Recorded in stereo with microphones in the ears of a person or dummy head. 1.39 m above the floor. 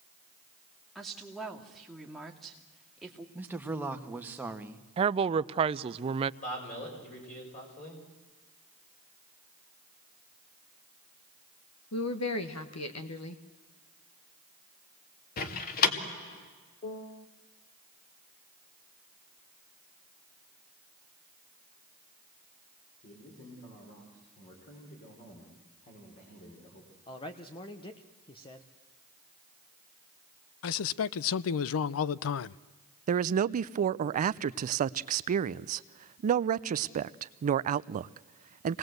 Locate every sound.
0.9 s a woman speaking: centre (ahead or behind), 2.5 m
3.4 s a man speaking: 10° right (ahead or behind), 1.5 m
5.0 s a woman speaking: 35° right (ahead or behind), 0.5 m
6.4 s a man speaking: 40° left (ahead or behind), 6.5 m
11.9 s a woman speaking: 80° left, 1.9 m
15.4 s a door slam: 50° left (ahead or behind), 2.5 m
16.8 s a piano: 35° left (ahead or behind), 1.4 m
23.0 s a man speaking: 40° left (ahead or behind), 4.5 m
27.1 s a man speaking: 25° left (ahead or behind), 1.3 m
30.6 s a man speaking: 75° left (ahead or behind), 0.6 m
33.1 s a man speaking: 45° right (ahead or behind), 0.5 m